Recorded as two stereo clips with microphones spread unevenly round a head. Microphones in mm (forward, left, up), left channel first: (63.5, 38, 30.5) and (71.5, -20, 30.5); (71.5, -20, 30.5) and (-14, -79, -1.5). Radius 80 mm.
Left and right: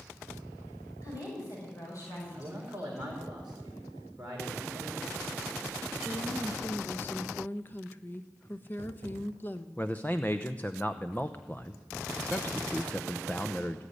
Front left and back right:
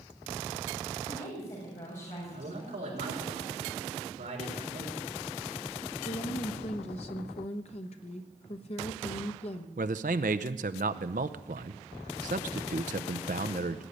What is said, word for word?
In foreign country for ferrochrome flow. Where the same agents have not been multiplied, substitutes have been found that are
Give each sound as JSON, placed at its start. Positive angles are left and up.
{"t": 1.0, "sound": "a woman speaking", "azimuth_deg": 65, "distance_m": 6.0}
{"t": 2.3, "sound": "a man speaking", "azimuth_deg": -165, "distance_m": 4.5}
{"t": 6.0, "sound": "a woman speaking", "azimuth_deg": 40, "distance_m": 1.2}
{"t": 9.8, "sound": "a man speaking", "azimuth_deg": 180, "distance_m": 0.6}